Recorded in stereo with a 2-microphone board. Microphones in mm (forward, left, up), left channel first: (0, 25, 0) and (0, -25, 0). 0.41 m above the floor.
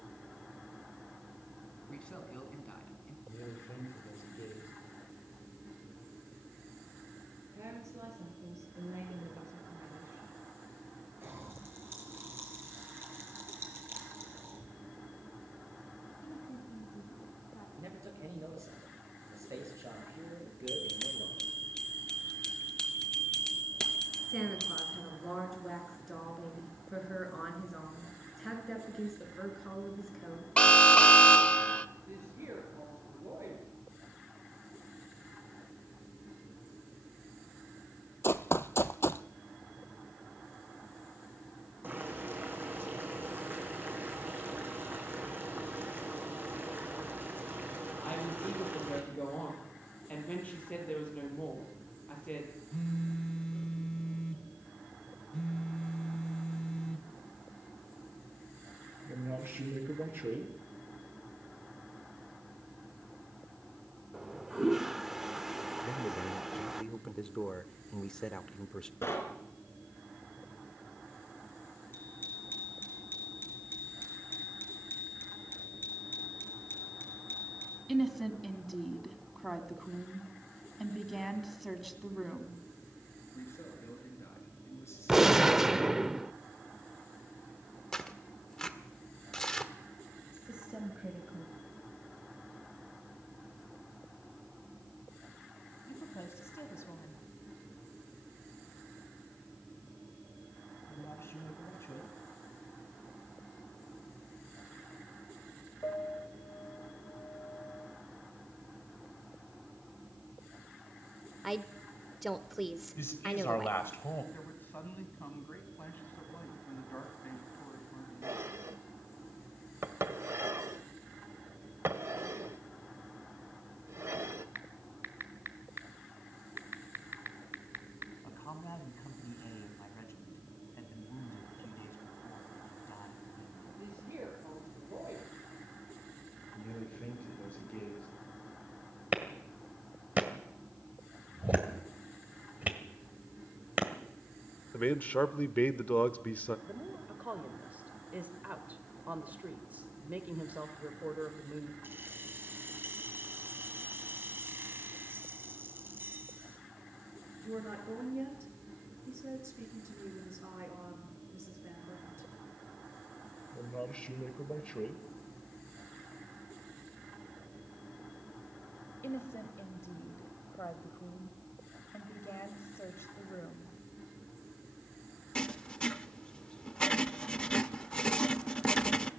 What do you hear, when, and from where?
1.9 s a man speaking: 25° left (ahead or behind), 4 m
3.2 s a man speaking: 70° left (ahead or behind), 8 m
7.5 s a woman speaking: 80° right, 7 m
11.2 s a pop: 55° right (ahead or behind), 4.5 m
16.2 s a woman speaking: 70° left (ahead or behind), 4.5 m
17.8 s a man speaking: 80° right, 7 m
20.7 s a bell: 10° left (ahead or behind), 2 m
24.3 s a woman speaking: 5° left (ahead or behind), 6 m
30.6 s an alarm: 25° left (ahead or behind), 1.0 m
32.1 s a woman speaking: 55° right (ahead or behind), 7.5 m
38.2 s running footsteps: 55° left (ahead or behind), 0.7 m
41.8 s boiling: 45° right (ahead or behind), 4.5 m
48.0 s a woman speaking: 30° left (ahead or behind), 9 m
52.7 s a phone buzzing: 15° left (ahead or behind), 1.0 m
59.0 s a man speaking: 55° right (ahead or behind), 6 m
64.1 s a toilet flushing: 10° right (ahead or behind), 0.6 m
65.8 s a man speaking: 15° left (ahead or behind), 0.8 m
69.0 s knocking: 60° left (ahead or behind), 3.5 m
71.9 s a bicycle bell: 50° left (ahead or behind), 5 m
77.9 s a woman speaking: 5° right (ahead or behind), 3 m
83.3 s a man speaking: 65° left (ahead or behind), 7 m
85.1 s a gunshot: 10° right (ahead or behind), 0.6 m
87.9 s tearing paper: 10° left (ahead or behind), 1.5 m
90.3 s a woman speaking: 20° right (ahead or behind), 2.5 m
95.9 s a woman speaking: 70° left (ahead or behind), 3 m
100.9 s a man speaking: 60° left (ahead or behind), 3.5 m
105.8 s a piano: 80° left, 5.5 m
111.4 s a woman speaking: centre (ahead or behind), 0.9 m
113.0 s a man speaking: 55° left (ahead or behind), 2.5 m
114.3 s a man speaking: 45° left (ahead or behind), 3 m
118.2 s dishes clattering: 65° right (ahead or behind), 0.9 m
124.5 s typing on a keyboard: 50° right (ahead or behind), 1.4 m
128.2 s a man speaking: 60° left (ahead or behind), 3 m
133.8 s a woman speaking: 60° right (ahead or behind), 8.5 m
136.5 s a man speaking: 30° left (ahead or behind), 9 m
139.1 s a clap: 35° right (ahead or behind), 1.9 m
144.7 s a man speaking: 30° left (ahead or behind), 0.9 m
146.7 s a woman speaking: 35° right (ahead or behind), 1.7 m
151.8 s keys jangling: 45° right (ahead or behind), 1.9 m
157.4 s a woman speaking: 60° right (ahead or behind), 6 m
163.5 s a man speaking: 25° left (ahead or behind), 1.4 m
169.0 s a woman speaking: 60° left (ahead or behind), 2.5 m
175.3 s writing: 20° left (ahead or behind), 0.7 m